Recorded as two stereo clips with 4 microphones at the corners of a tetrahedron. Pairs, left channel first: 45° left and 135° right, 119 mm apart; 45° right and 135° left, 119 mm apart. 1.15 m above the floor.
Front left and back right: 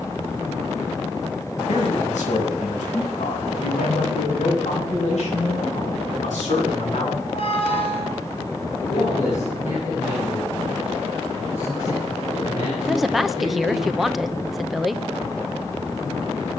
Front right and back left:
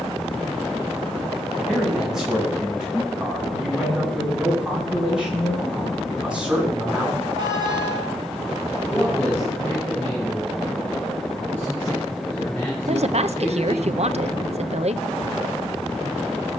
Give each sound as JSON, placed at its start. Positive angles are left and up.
{"t": 1.7, "sound": "a man speaking", "azimuth_deg": 50, "distance_m": 6.0}
{"t": 7.2, "sound": "a squeak", "azimuth_deg": 80, "distance_m": 4.5}
{"t": 8.9, "sound": "a man speaking", "azimuth_deg": 30, "distance_m": 9.0}
{"t": 12.9, "sound": "a woman speaking", "azimuth_deg": 135, "distance_m": 0.9}